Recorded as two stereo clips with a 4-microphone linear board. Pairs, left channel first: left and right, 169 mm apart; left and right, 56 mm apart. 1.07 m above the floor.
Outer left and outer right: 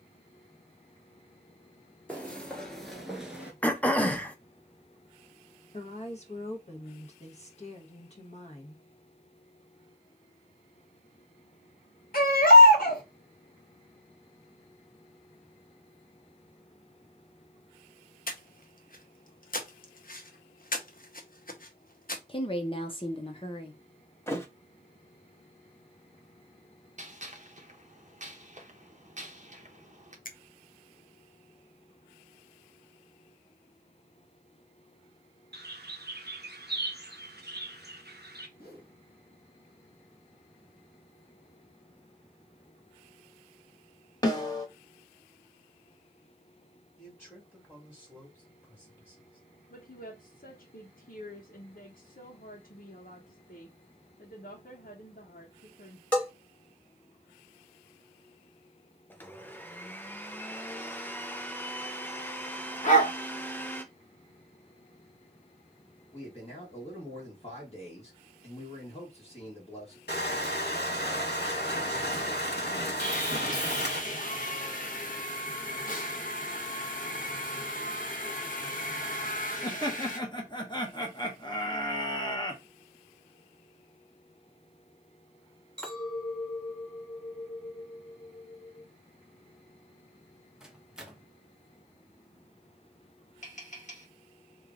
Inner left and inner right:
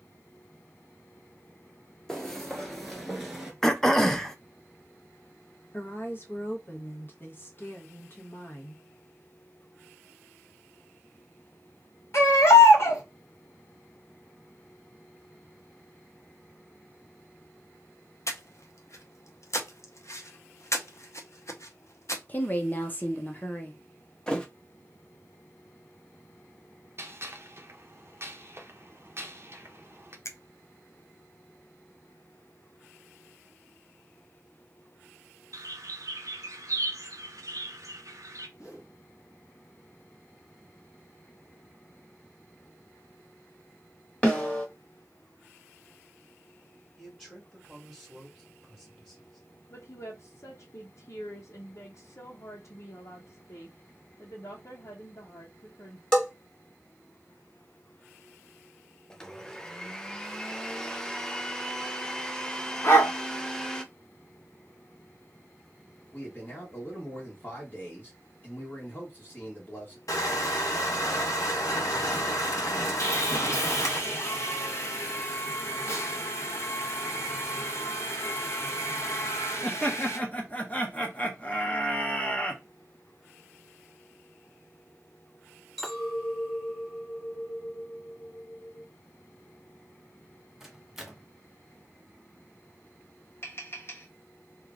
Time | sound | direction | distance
2.1 | footsteps | 10° left (ahead or behind) | 1.3 m
3.6 | throat clearing | 10° left (ahead or behind) | 0.6 m
5.7 | a woman speaking | 40° left (ahead or behind) | 1.1 m
12.1 | a baby crying | 60° left (ahead or behind) | 1.5 m
18.3 | breathing | 60° left (ahead or behind) | 0.7 m
22.3 | a woman speaking | 35° left (ahead or behind) | 0.9 m
24.3 | a thud | 15° left (ahead or behind) | 0.8 m
27.0 | a gunshot | 45° right (ahead or behind) | 0.8 m
30.2 | a finger snap | 55° left (ahead or behind) | 0.5 m
35.5 | a bird | 80° right | 0.8 m
38.6 | a whoosh | 70° left (ahead or behind) | 1.3 m
44.2 | a snare drum | 20° left (ahead or behind) | 1.3 m
47.0 | a man speaking | 15° left (ahead or behind) | 1.6 m
49.7 | a woman speaking | 60° left (ahead or behind) | 0.9 m
56.1 | a bell | 10° left (ahead or behind) | 1.3 m
59.1 | a blender | 10° left (ahead or behind) | 0.6 m
62.8 | a dog barking | 45° left (ahead or behind) | 0.9 m
66.1 | a man speaking | 35° left (ahead or behind) | 1.4 m
70.1 | crushing | 85° left | 1.5 m
73.0 | sawing | 50° left (ahead or behind) | 1.1 m
79.6 | laughter | 25° left (ahead or behind) | 1.2 m
85.8 | a clink | 5° left (ahead or behind) | 1.6 m
90.6 | a microwave | 5° right (ahead or behind) | 0.8 m
93.4 | tapping | 45° left (ahead or behind) | 1.4 m